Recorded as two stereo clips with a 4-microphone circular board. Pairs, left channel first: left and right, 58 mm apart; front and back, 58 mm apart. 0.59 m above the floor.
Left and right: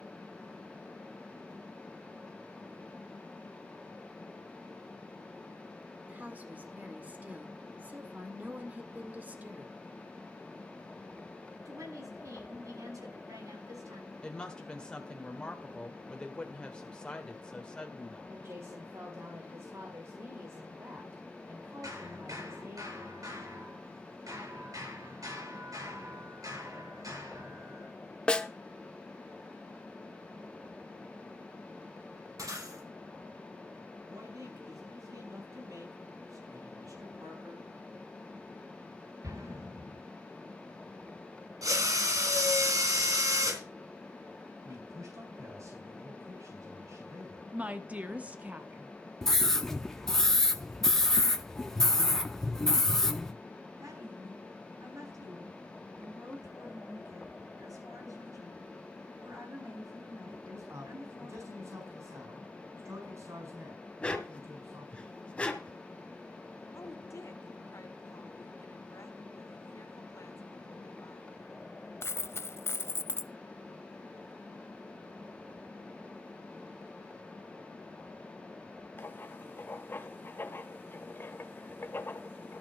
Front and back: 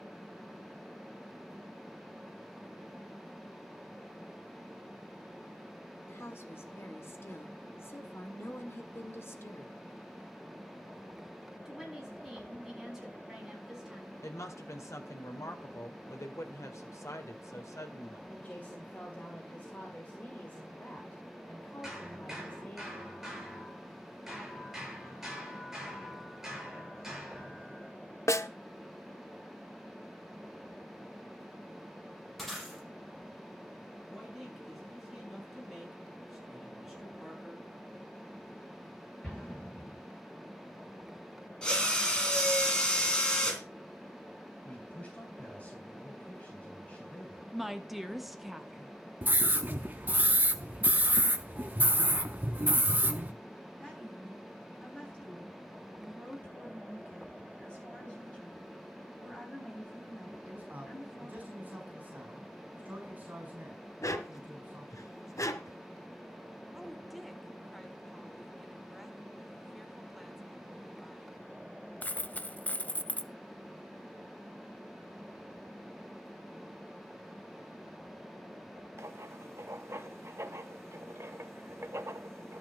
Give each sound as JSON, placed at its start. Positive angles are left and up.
{"t": 6.1, "sound": "a woman speaking", "azimuth_deg": -30, "distance_m": 1.8}
{"t": 11.7, "sound": "a woman speaking", "azimuth_deg": -95, "distance_m": 6.0}
{"t": 14.2, "sound": "a woman speaking", "azimuth_deg": 20, "distance_m": 1.9}
{"t": 18.3, "sound": "a woman speaking", "azimuth_deg": -55, "distance_m": 2.5}
{"t": 21.8, "sound": "hammering", "azimuth_deg": -95, "distance_m": 7.5}
{"t": 28.3, "sound": "a snare drum", "azimuth_deg": 20, "distance_m": 0.8}
{"t": 32.4, "sound": "breaking glass", "azimuth_deg": -85, "distance_m": 5.0}
{"t": 34.0, "sound": "a man speaking", "azimuth_deg": -90, "distance_m": 7.0}
{"t": 39.2, "sound": "an explosion", "azimuth_deg": -75, "distance_m": 9.0}
{"t": 41.6, "sound": "a drill", "azimuth_deg": -75, "distance_m": 3.0}
{"t": 44.6, "sound": "a man speaking", "azimuth_deg": -65, "distance_m": 3.5}
{"t": 47.5, "sound": "a woman speaking", "azimuth_deg": -95, "distance_m": 0.9}
{"t": 49.2, "sound": "a scream", "azimuth_deg": 165, "distance_m": 0.6}
{"t": 53.8, "sound": "a woman speaking", "azimuth_deg": -75, "distance_m": 10.0}
{"t": 60.5, "sound": "a man speaking", "azimuth_deg": -115, "distance_m": 4.5}
{"t": 64.0, "sound": "a dog barking", "azimuth_deg": 20, "distance_m": 1.2}
{"t": 66.7, "sound": "a woman speaking", "azimuth_deg": 90, "distance_m": 1.8}
{"t": 72.0, "sound": "a dropped coin", "azimuth_deg": 60, "distance_m": 0.5}
{"t": 79.0, "sound": "writing", "azimuth_deg": 145, "distance_m": 0.9}